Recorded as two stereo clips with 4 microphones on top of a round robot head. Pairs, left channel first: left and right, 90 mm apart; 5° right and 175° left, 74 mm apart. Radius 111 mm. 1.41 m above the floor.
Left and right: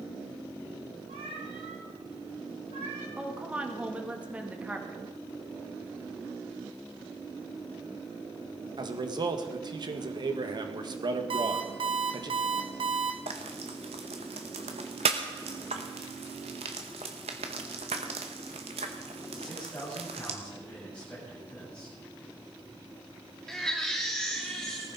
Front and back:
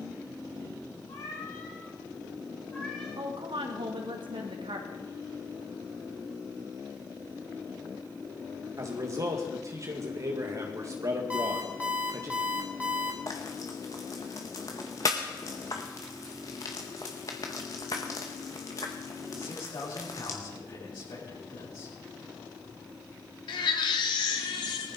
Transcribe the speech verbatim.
Oh, come on home and let's mend the carpet. As a result, the teachings of Abraham were spread abroad. Six thousand pounds had been expected.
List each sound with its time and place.
1.1 s a cat meowing: 60° right, 2.5 m; by 3.1 s 85° right, 4 m
3.2 s a woman speaking: 165° right, 2 m
8.8 s a man speaking: 130° right, 1.8 m
11.3 s an alarm clock: 105° right, 1.0 m
13.3 s frying: 65° right, 0.8 m
19.4 s a man speaking: 10° left, 8 m
23.5 s a baby crying: 5° left, 1.5 m